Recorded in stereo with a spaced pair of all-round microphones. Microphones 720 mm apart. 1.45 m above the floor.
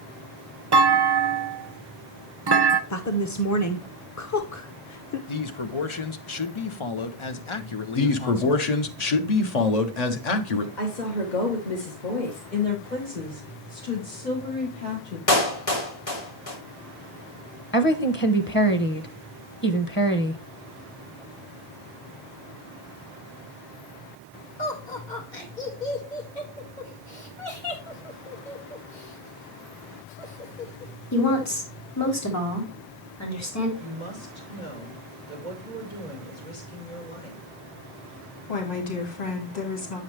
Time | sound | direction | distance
0.7 | a clunk | 35° right (ahead or behind) | 0.6 m
2.9 | a woman speaking | 25° left (ahead or behind) | 0.6 m
5.3 | a man speaking | 45° left (ahead or behind) | 0.9 m
8.0 | a man speaking | 65° left (ahead or behind) | 1.1 m
10.8 | a woman speaking | 80° left | 1.6 m
12.5 | a woman speaking | 60° left (ahead or behind) | 6.5 m
15.3 | a clap | 50° left (ahead or behind) | 2.5 m
17.7 | a woman speaking | 15° left (ahead or behind) | 0.7 m
24.6 | laughter | 85° left | 2.5 m
31.1 | a woman speaking | 20° left (ahead or behind) | 2 m
33.8 | a woman speaking | 85° left | 4 m
38.5 | a woman speaking | 70° left (ahead or behind) | 1.9 m